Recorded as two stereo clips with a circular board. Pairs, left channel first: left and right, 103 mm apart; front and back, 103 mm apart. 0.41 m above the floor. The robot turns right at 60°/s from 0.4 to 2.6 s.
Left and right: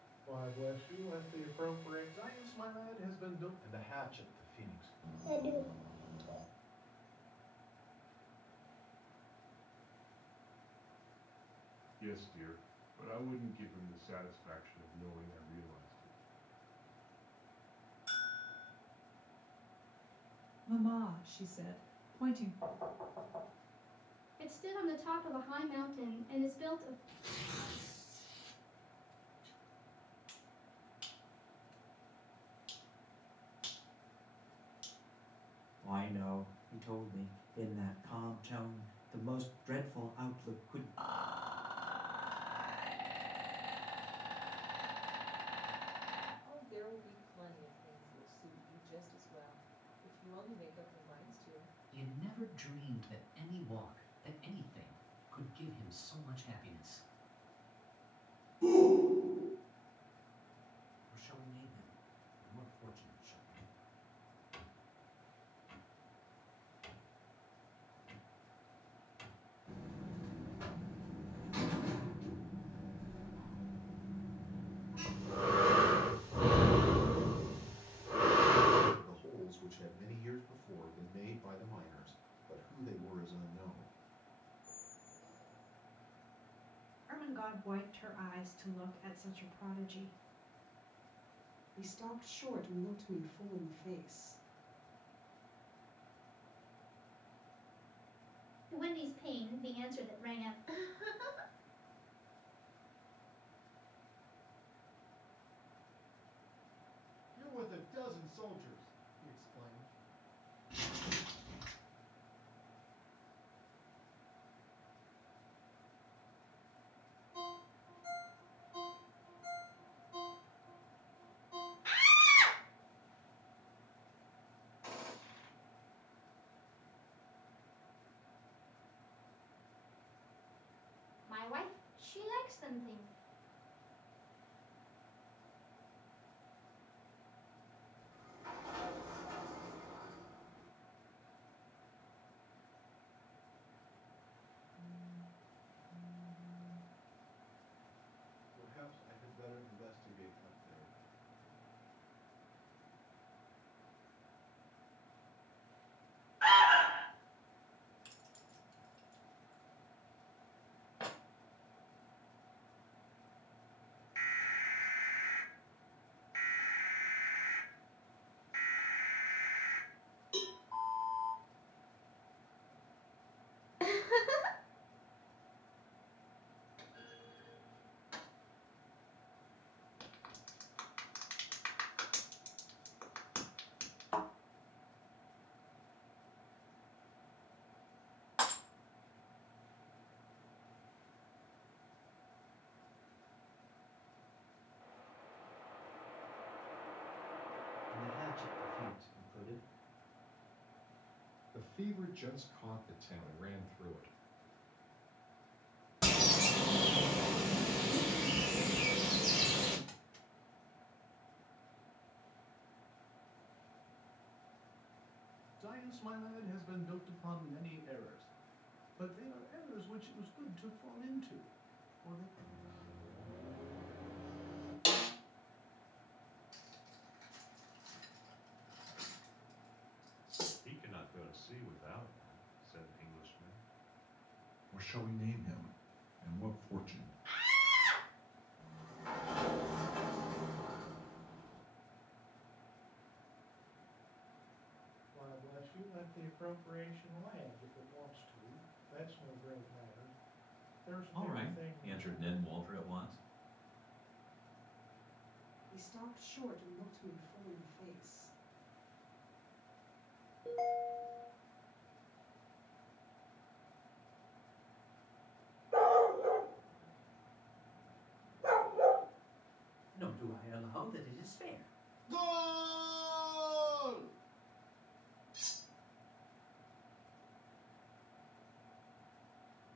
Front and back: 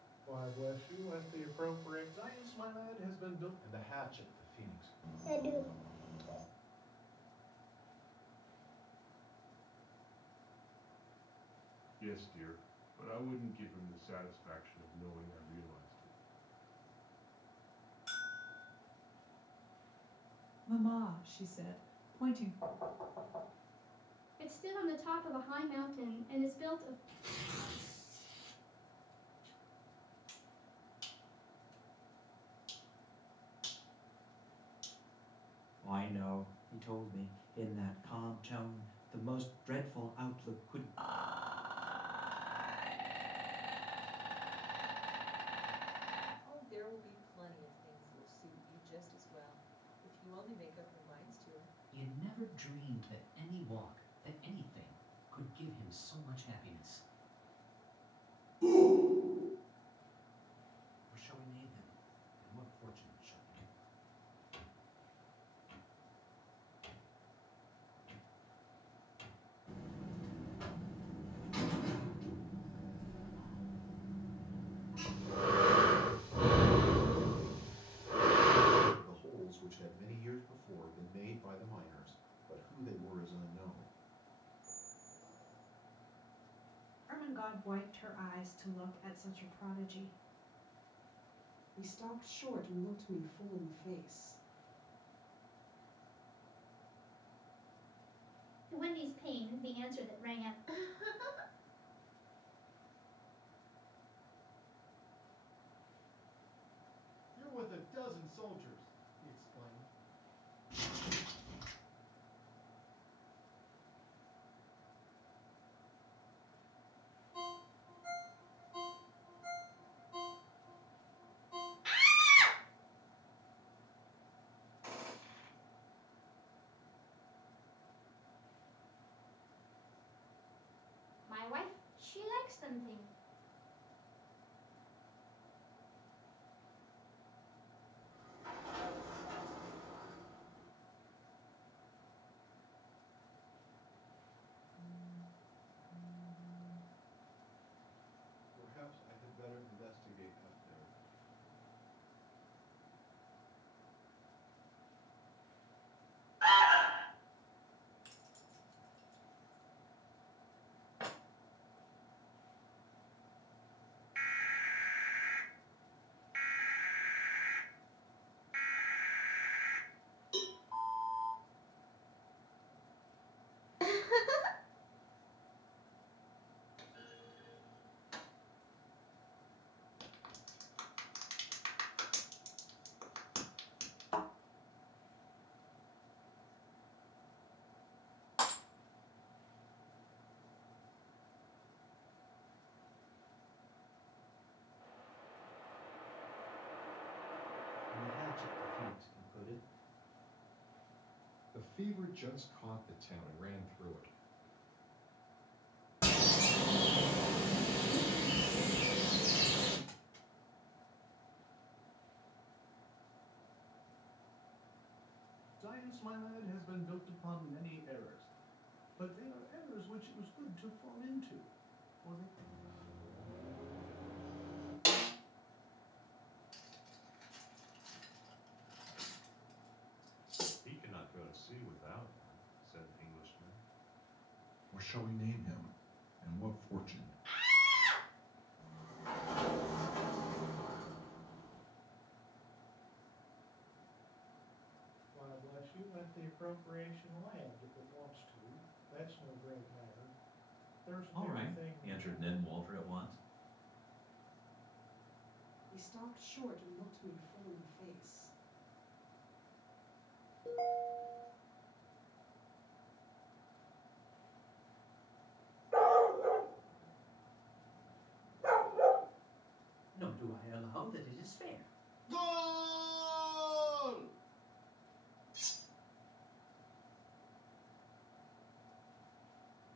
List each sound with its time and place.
0.3 s a man speaking: 175° right, 1.1 m; by 2.0 s 80° right, 1.1 m
2.1 s a man speaking: 110° left, 1.2 m; by 3.5 s 140° left, 1.2 m
3.6 s a man speaking: 20° left, 1.1 m
5.0 s a child speaking: 80° right, 0.6 m
12.0 s a man speaking: 55° right, 1.7 m
18.1 s a bell: 85° right, 0.8 m
20.7 s a woman speaking: 45° right, 0.8 m
22.6 s knocking: 30° left, 1.4 m
24.4 s a woman speaking: 140° right, 1.1 m
27.1 s tearing paper: 135° left, 0.8 m
30.3 s a finger snap: 20° right, 0.9 m
35.8 s a man speaking: 70° right, 0.9 m
41.0 s a rattle: 115° right, 1.0 m
46.4 s a woman speaking: 90° right, 1.3 m
51.9 s a man speaking: straight behind, 1.1 m
58.6 s a shout: 145° right, 1.7 m
61.1 s a man speaking: 100° left, 1.1 m
63.5 s a cupboard door: 5° left, 0.8 m
69.7 s a buzzer: 65° right, 1.0 m
75.0 s breathing: 125° right, 1.3 m
79.0 s a man speaking: 135° left, 1.3 m
84.6 s a squeak: 125° left, 0.6 m
87.1 s a woman speaking: 30° right, 1.1 m
91.8 s a woman speaking: straight ahead, 0.9 m
98.7 s a woman speaking: 175° left, 1.3 m
100.7 s a giggle: 145° right, 1.6 m
107.4 s a man speaking: 50° right, 1.8 m
110.7 s crumpling: 20° right, 1.5 m
117.3 s a ringtone: 100° right, 1.1 m
121.8 s a scream: 105° left, 0.9 m
124.8 s a gunshot: 135° left, 1.6 m
131.2 s a woman speaking: 140° left, 1.4 m
138.0 s a sliding door: 135° right, 0.9 m
144.8 s a phone buzzing: 20° right, 1.4 m
148.6 s a man speaking: 130° right, 1.6 m
156.4 s an alarm: 165° left, 0.7 m
158.1 s keys jangling: 125° left, 1.1 m
164.2 s an alarm: 105° left, 0.7 m
170.3 s a cowbell: 35° left, 1.3 m
173.8 s a giggle: 30° left, 0.6 m
176.8 s a clunk: 70° right, 1.3 m
180.0 s a crack: 160° left, 0.7 m
184.1 s a thud: 20° left, 0.9 m
188.4 s breaking glass: 20° right, 1.1 m
194.8 s a whoosh: 115° right, 1.5 m
197.9 s a man speaking: 140° right, 1.5 m
201.5 s a man speaking: 135° right, 1.1 m
206.0 s a bird: 5° left, 1.2 m
209.9 s crumpling: 30° left, 1.4 m
215.6 s a man speaking: 15° right, 0.8 m
222.4 s a microwave: 150° right, 1.1 m
224.8 s a snare drum: 120° left, 0.7 m
226.5 s cutlery clinking: 85° right, 0.8 m
230.6 s a man speaking: 25° left, 0.8 m
234.7 s a man speaking: 35° right, 0.9 m
237.2 s a scream: 70° right, 1.2 m
238.6 s a sliding door: 20° right, 0.7 m
245.1 s a man speaking: 35° left, 1.2 m
251.1 s a man speaking: 165° right, 0.8 m
255.7 s a woman speaking: 55° left, 1.2 m
260.4 s a ringtone: 5° left, 0.7 m
265.7 s a dog barking: 115° right, 0.6 m
269.9 s a man speaking: 35° left, 1.1 m
272.1 s a shout: 90° right, 1.3 m
275.3 s cutlery clinking: 55° right, 1.2 m